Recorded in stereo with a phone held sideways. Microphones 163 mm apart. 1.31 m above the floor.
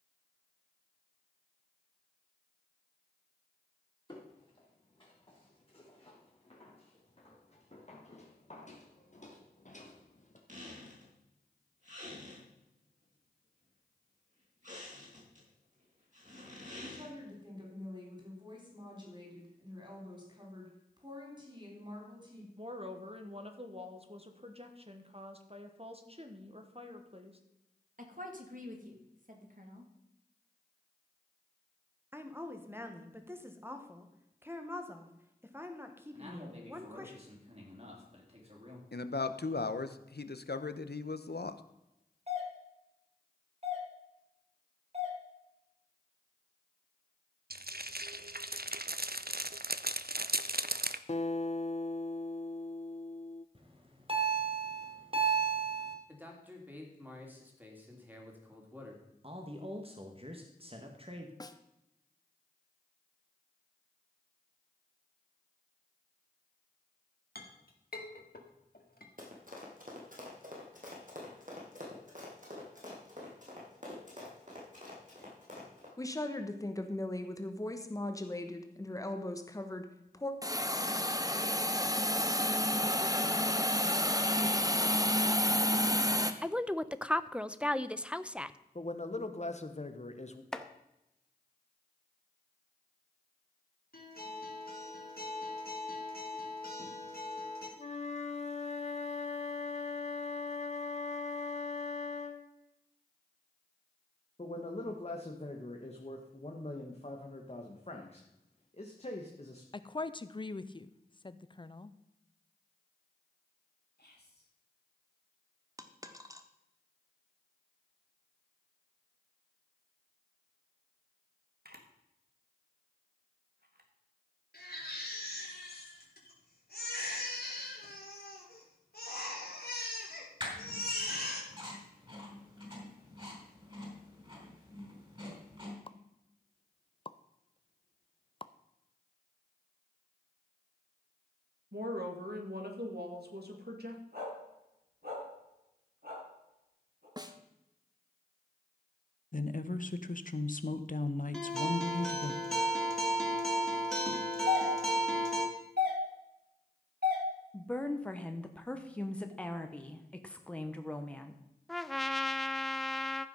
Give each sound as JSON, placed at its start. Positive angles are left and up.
{"t": 4.1, "sound": "footsteps", "side_deg": 30, "distance_m": 4.5}
{"t": 10.5, "sound": "a squeak", "side_deg": -50, "distance_m": 5.0}
{"t": 16.8, "sound": "a woman speaking", "side_deg": -25, "distance_m": 4.0}
{"t": 22.6, "sound": "a woman speaking", "side_deg": -40, "distance_m": 1.4}
{"t": 28.0, "sound": "a woman speaking", "side_deg": -55, "distance_m": 2.0}
{"t": 32.1, "sound": "a woman speaking", "side_deg": -15, "distance_m": 1.4}
{"t": 36.1, "sound": "a man speaking", "side_deg": -40, "distance_m": 4.0}
{"t": 38.9, "sound": "a man speaking", "side_deg": 85, "distance_m": 0.8}
{"t": 42.3, "sound": "a doorbell", "side_deg": -40, "distance_m": 3.0}
{"t": 47.5, "sound": "frying", "side_deg": -70, "distance_m": 0.5}
{"t": 51.1, "sound": "a guitar", "side_deg": 40, "distance_m": 0.7}
{"t": 53.5, "sound": "a bell", "side_deg": -35, "distance_m": 1.7}
{"t": 56.1, "sound": "a man speaking", "side_deg": -10, "distance_m": 3.0}
{"t": 59.2, "sound": "a man speaking", "side_deg": -35, "distance_m": 1.3}
{"t": 61.4, "sound": "a snare drum", "side_deg": 25, "distance_m": 0.7}
{"t": 67.3, "sound": "a clink", "side_deg": 70, "distance_m": 1.6}
{"t": 69.2, "sound": "running footsteps", "side_deg": -55, "distance_m": 3.0}
{"t": 76.0, "sound": "a woman speaking", "side_deg": 20, "distance_m": 1.0}
{"t": 80.4, "sound": "a hiss", "side_deg": -20, "distance_m": 0.8}
{"t": 86.4, "sound": "a woman speaking", "side_deg": -10, "distance_m": 0.5}
{"t": 88.8, "sound": "a man speaking", "side_deg": 45, "distance_m": 1.1}
{"t": 90.5, "sound": "chopping", "side_deg": 5, "distance_m": 0.8}
{"t": 93.9, "sound": "a guitar", "side_deg": 70, "distance_m": 4.0}
{"t": 97.8, "sound": "a flute", "side_deg": 45, "distance_m": 1.3}
{"t": 104.4, "sound": "a man speaking", "side_deg": 40, "distance_m": 1.2}
{"t": 109.7, "sound": "a woman speaking", "side_deg": 30, "distance_m": 0.5}
{"t": 114.0, "sound": "whispering", "side_deg": 85, "distance_m": 3.0}
{"t": 115.8, "sound": "a dropped coin", "side_deg": -20, "distance_m": 0.9}
{"t": 121.7, "sound": "a camera shutter", "side_deg": -70, "distance_m": 1.5}
{"t": 124.5, "sound": "a baby crying", "side_deg": 75, "distance_m": 3.5}
{"t": 130.4, "sound": "a squeak", "side_deg": -30, "distance_m": 3.5}
{"t": 135.9, "sound": "a pop", "side_deg": 35, "distance_m": 0.5}
{"t": 141.7, "sound": "a woman speaking", "side_deg": -80, "distance_m": 2.0}
{"t": 144.1, "sound": "a dog barking", "side_deg": -70, "distance_m": 6.5}
{"t": 147.2, "sound": "a snare drum", "side_deg": -25, "distance_m": 0.9}
{"t": 149.3, "sound": "a woman speaking", "side_deg": 55, "distance_m": 0.8}
{"t": 151.3, "sound": "a guitar", "side_deg": 5, "distance_m": 2.0}
{"t": 154.5, "sound": "a doorbell", "side_deg": -85, "distance_m": 4.5}
{"t": 157.5, "sound": "a woman speaking", "side_deg": 10, "distance_m": 1.0}
{"t": 161.7, "sound": "a trumpet", "side_deg": 0, "distance_m": 0.5}